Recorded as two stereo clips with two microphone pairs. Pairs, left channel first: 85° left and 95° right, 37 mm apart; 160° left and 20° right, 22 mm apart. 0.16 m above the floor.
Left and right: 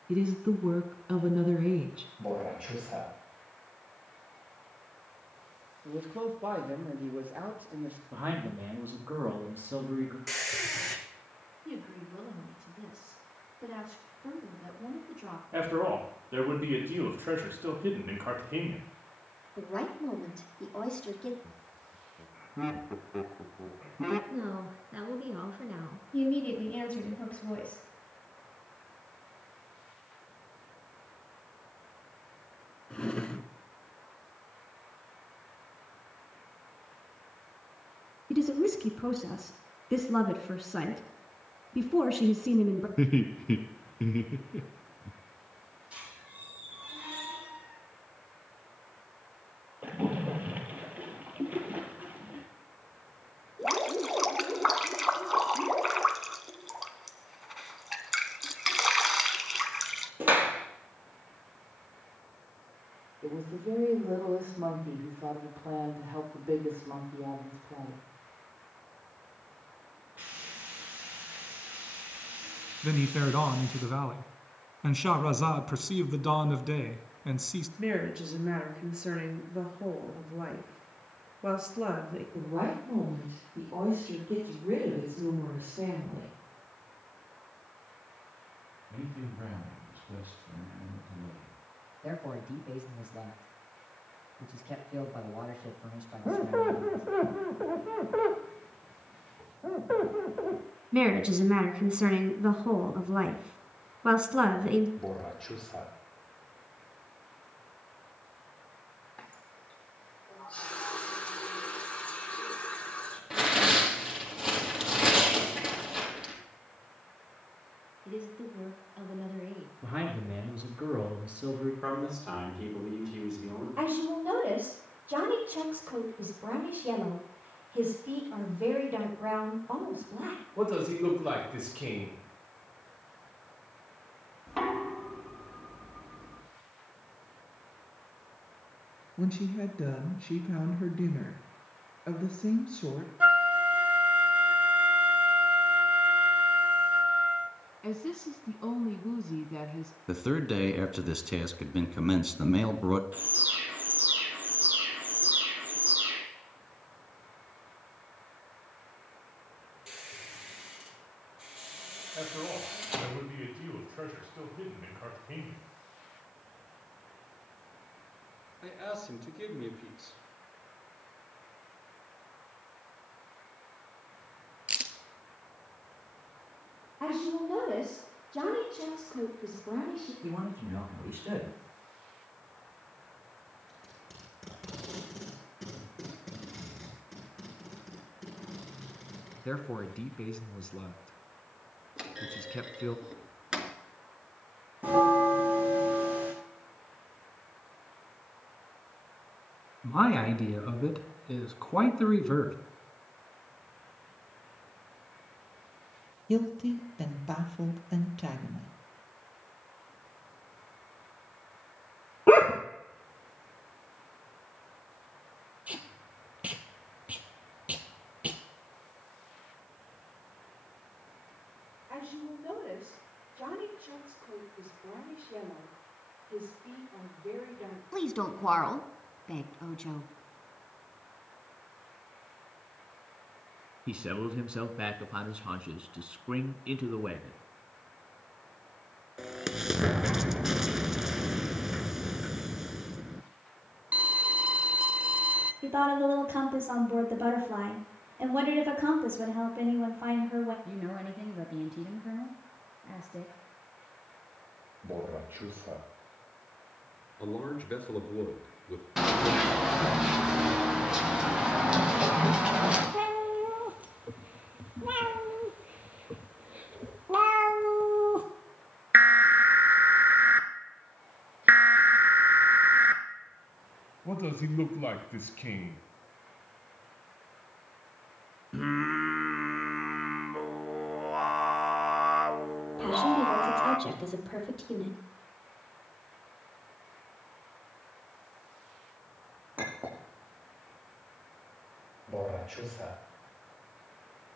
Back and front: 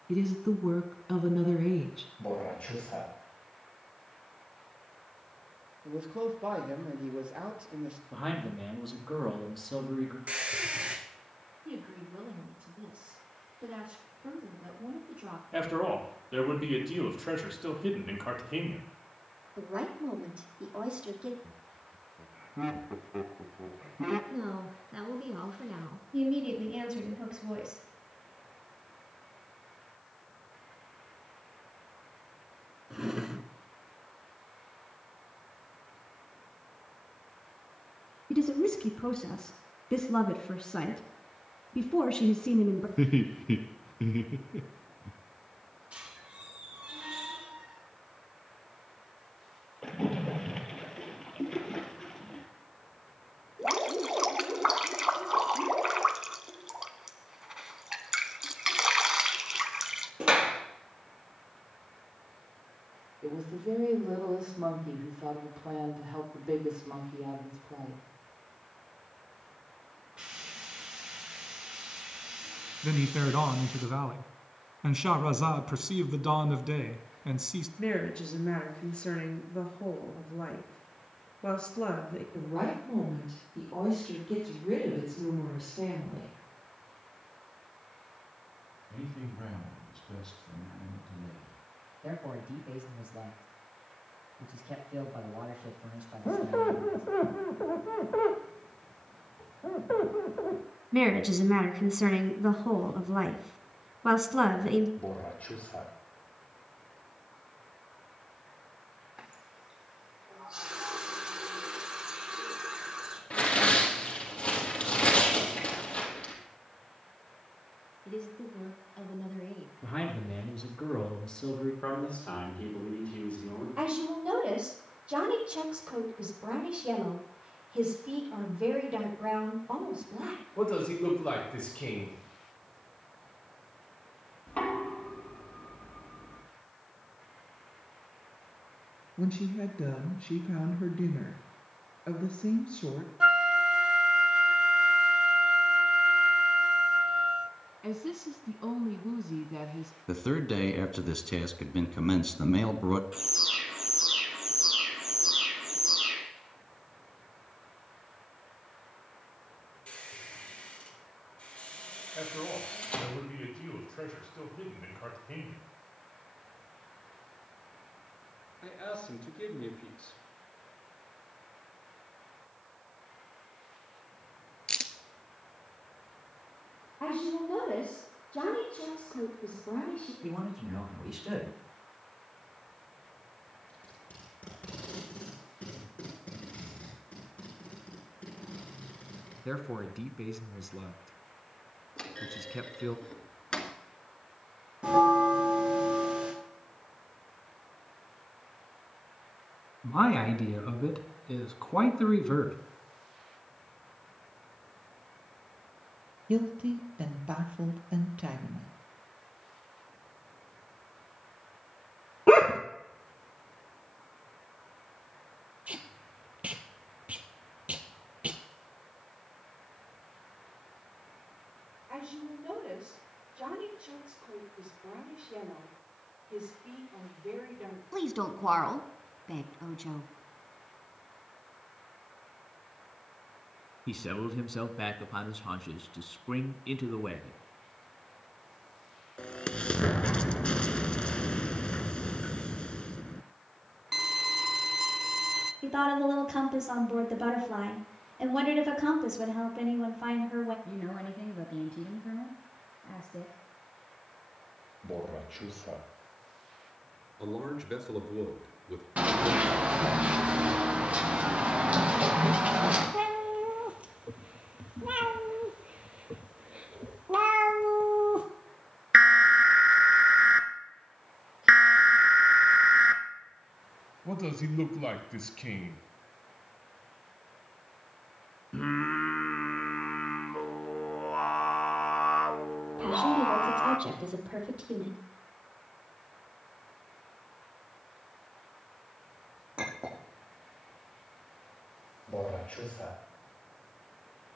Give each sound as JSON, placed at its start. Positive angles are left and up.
{"t": 0.1, "sound": "a woman speaking", "azimuth_deg": -120, "distance_m": 1.5}
{"t": 2.2, "sound": "a man speaking", "azimuth_deg": -160, "distance_m": 9.5}
{"t": 5.8, "sound": "a man speaking", "azimuth_deg": -55, "distance_m": 3.5}
{"t": 8.1, "sound": "a man speaking", "azimuth_deg": -115, "distance_m": 4.5}
{"t": 10.3, "sound": "a squeak", "azimuth_deg": -5, "distance_m": 4.0}
{"t": 11.7, "sound": "a woman speaking", "azimuth_deg": -30, "distance_m": 7.5}
{"t": 15.5, "sound": "a man speaking", "azimuth_deg": -105, "distance_m": 4.5}
{"t": 19.6, "sound": "a woman speaking", "azimuth_deg": 15, "distance_m": 6.0}
{"t": 21.4, "sound": "laughter", "azimuth_deg": -15, "distance_m": 1.6}
{"t": 24.3, "sound": "a woman speaking", "azimuth_deg": -60, "distance_m": 1.8}
{"t": 26.1, "sound": "a woman speaking", "azimuth_deg": 35, "distance_m": 4.0}
{"t": 32.9, "sound": "a drawer", "azimuth_deg": 35, "distance_m": 1.1}
{"t": 38.3, "sound": "a woman speaking", "azimuth_deg": 175, "distance_m": 1.5}
{"t": 43.0, "sound": "laughter", "azimuth_deg": 125, "distance_m": 1.2}
{"t": 45.9, "sound": "a squeak", "azimuth_deg": -40, "distance_m": 9.0}
{"t": 49.8, "sound": "a splash", "azimuth_deg": -135, "distance_m": 3.0}
{"t": 53.6, "sound": "dripping", "azimuth_deg": -5, "distance_m": 1.1}
{"t": 60.2, "sound": "a clap", "azimuth_deg": -65, "distance_m": 3.5}
{"t": 63.2, "sound": "a woman speaking", "azimuth_deg": -75, "distance_m": 7.5}
{"t": 70.2, "sound": "frying", "azimuth_deg": -65, "distance_m": 5.5}
{"t": 72.8, "sound": "a man speaking", "azimuth_deg": -15, "distance_m": 1.0}
{"t": 77.8, "sound": "a woman speaking", "azimuth_deg": -165, "distance_m": 3.0}
{"t": 82.3, "sound": "a woman speaking", "azimuth_deg": -115, "distance_m": 5.5}
{"t": 88.9, "sound": "a man speaking", "azimuth_deg": -130, "distance_m": 7.5}
{"t": 92.0, "sound": "a man speaking", "azimuth_deg": -35, "distance_m": 8.0}
{"t": 96.2, "sound": "a squeak", "azimuth_deg": -170, "distance_m": 2.5}
{"t": 100.9, "sound": "a woman speaking", "azimuth_deg": -80, "distance_m": 1.6}
{"t": 105.0, "sound": "a man speaking", "azimuth_deg": 170, "distance_m": 5.0}
{"t": 109.2, "sound": "a running tap", "azimuth_deg": 25, "distance_m": 4.0}
{"t": 113.3, "sound": "tearing paper", "azimuth_deg": -170, "distance_m": 4.5}
{"t": 118.0, "sound": "a woman speaking", "azimuth_deg": -155, "distance_m": 4.0}
{"t": 119.8, "sound": "a man speaking", "azimuth_deg": -150, "distance_m": 3.0}
{"t": 121.8, "sound": "a man speaking", "azimuth_deg": -170, "distance_m": 8.0}
{"t": 123.8, "sound": "a woman speaking", "azimuth_deg": -60, "distance_m": 7.5}
{"t": 130.6, "sound": "a man speaking", "azimuth_deg": -160, "distance_m": 8.0}
{"t": 134.5, "sound": "knocking", "azimuth_deg": 170, "distance_m": 4.0}
{"t": 139.2, "sound": "a woman speaking", "azimuth_deg": 140, "distance_m": 2.0}
{"t": 143.2, "sound": "a flute", "azimuth_deg": -60, "distance_m": 0.6}
{"t": 147.8, "sound": "a woman speaking", "azimuth_deg": 40, "distance_m": 1.3}
{"t": 150.1, "sound": "a man speaking", "azimuth_deg": -165, "distance_m": 1.1}
{"t": 153.1, "sound": "an alarm", "azimuth_deg": -85, "distance_m": 3.0}
{"t": 159.9, "sound": "a squeak", "azimuth_deg": -170, "distance_m": 3.5}
{"t": 162.1, "sound": "a man speaking", "azimuth_deg": -155, "distance_m": 7.5}
{"t": 168.6, "sound": "a man speaking", "azimuth_deg": 180, "distance_m": 3.0}
{"t": 174.7, "sound": "a crack", "azimuth_deg": -150, "distance_m": 1.3}
{"t": 177.0, "sound": "a woman speaking", "azimuth_deg": 180, "distance_m": 5.5}
{"t": 180.2, "sound": "a man speaking", "azimuth_deg": -95, "distance_m": 7.5}
{"t": 183.7, "sound": "tape being pulled", "azimuth_deg": 170, "distance_m": 8.5}
{"t": 189.4, "sound": "a man speaking", "azimuth_deg": 55, "distance_m": 1.5}
{"t": 192.0, "sound": "a clunk", "azimuth_deg": -160, "distance_m": 2.5}
{"t": 194.8, "sound": "a bell", "azimuth_deg": -55, "distance_m": 5.0}
{"t": 199.8, "sound": "a man speaking", "azimuth_deg": 140, "distance_m": 1.9}
{"t": 206.3, "sound": "a woman speaking", "azimuth_deg": -10, "distance_m": 3.0}
{"t": 212.3, "sound": "a dog barking", "azimuth_deg": 120, "distance_m": 1.7}
{"t": 215.7, "sound": "tape being pulled", "azimuth_deg": -45, "distance_m": 1.7}
{"t": 221.9, "sound": "a woman speaking", "azimuth_deg": -65, "distance_m": 9.0}
{"t": 227.9, "sound": "a woman speaking", "azimuth_deg": 90, "distance_m": 1.1}
{"t": 233.9, "sound": "a man speaking", "azimuth_deg": -130, "distance_m": 1.2}
{"t": 239.2, "sound": "an explosion", "azimuth_deg": -175, "distance_m": 0.7}
{"t": 243.9, "sound": "a violin", "azimuth_deg": -100, "distance_m": 0.7}
{"t": 245.6, "sound": "a woman speaking", "azimuth_deg": -85, "distance_m": 4.5}
{"t": 250.7, "sound": "a woman speaking", "azimuth_deg": -175, "distance_m": 2.0}
{"t": 254.8, "sound": "a man speaking", "azimuth_deg": -105, "distance_m": 3.5}
{"t": 257.2, "sound": "a man speaking", "azimuth_deg": 45, "distance_m": 3.0}
{"t": 259.0, "sound": "running footsteps", "azimuth_deg": -15, "distance_m": 4.5}
{"t": 262.9, "sound": "a cat meowing", "azimuth_deg": -50, "distance_m": 1.4}
{"t": 268.9, "sound": "an alarm", "azimuth_deg": -75, "distance_m": 1.2}
{"t": 274.1, "sound": "a man speaking", "azimuth_deg": 95, "distance_m": 2.5}
{"t": 278.5, "sound": "singing", "azimuth_deg": 175, "distance_m": 1.0}
{"t": 282.8, "sound": "a woman speaking", "azimuth_deg": 0, "distance_m": 5.5}
{"t": 289.6, "sound": "a clink", "azimuth_deg": -55, "distance_m": 5.5}
{"t": 292.1, "sound": "a man speaking", "azimuth_deg": -175, "distance_m": 9.0}